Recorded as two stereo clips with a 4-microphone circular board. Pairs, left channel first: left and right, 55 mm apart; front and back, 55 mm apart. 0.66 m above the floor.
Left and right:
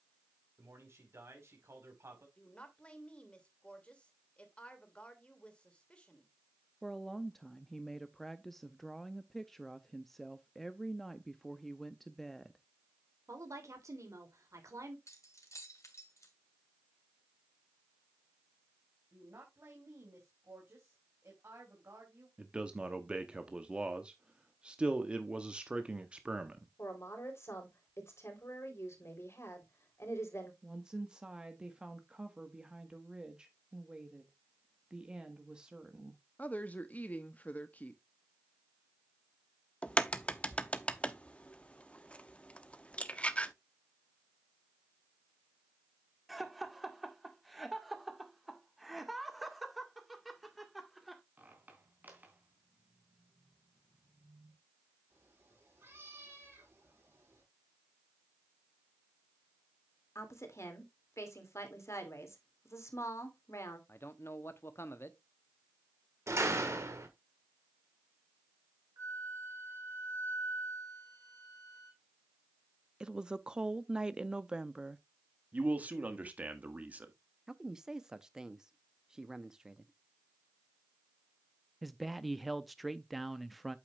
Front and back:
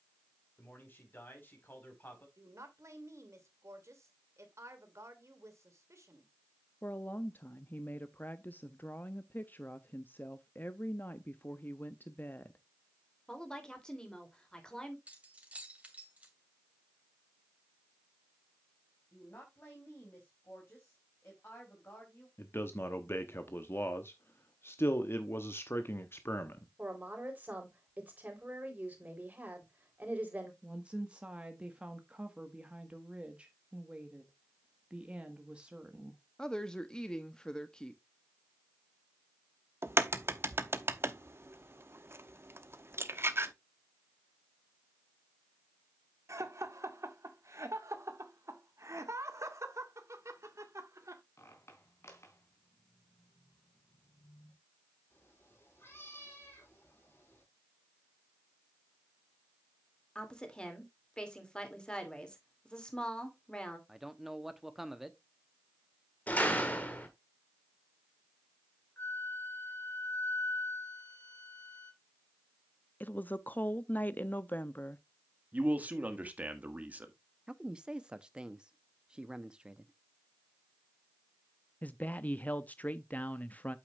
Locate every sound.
0.6 s a man speaking: 55° right, 4.5 m
2.4 s a woman speaking: 160° left, 2.5 m
6.8 s a woman speaking: 10° left, 0.6 m
13.3 s a woman speaking: 75° right, 2.5 m
15.1 s keys jangling: 115° left, 2 m
19.1 s a woman speaking: 50° right, 3 m
22.4 s a man speaking: 25° right, 0.8 m
26.8 s a woman speaking: 120° left, 3.5 m
30.6 s a woman speaking: 145° right, 1.2 m
36.4 s a woman speaking: 65° left, 0.7 m
39.8 s a crack: 150° left, 0.8 m
46.3 s laughter: straight behind, 1.6 m
51.4 s a squeak: 35° right, 3 m
55.1 s a cat meowing: 45° right, 6 m
60.1 s a woman speaking: 70° left, 2.5 m
63.9 s a man speaking: 95° left, 0.8 m
66.3 s a door slam: 60° right, 1.7 m
69.0 s a flute: 60° right, 5.5 m
73.0 s a woman speaking: 25° right, 0.6 m
75.5 s a man speaking: 140° right, 1.4 m
77.5 s a man speaking: 150° right, 0.7 m
81.8 s a man speaking: 5° left, 0.5 m